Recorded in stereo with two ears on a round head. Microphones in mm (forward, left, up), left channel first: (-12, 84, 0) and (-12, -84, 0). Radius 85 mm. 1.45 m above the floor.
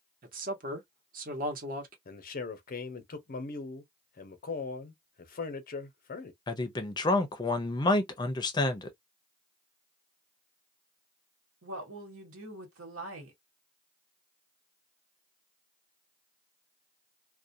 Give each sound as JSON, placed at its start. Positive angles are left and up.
{"t": 0.2, "sound": "a man speaking", "side_deg": -45, "distance_m": 1.0}
{"t": 2.0, "sound": "a man speaking", "side_deg": 50, "distance_m": 0.7}
{"t": 6.5, "sound": "a man speaking", "side_deg": 20, "distance_m": 0.5}
{"t": 11.6, "sound": "a woman speaking", "side_deg": -85, "distance_m": 1.4}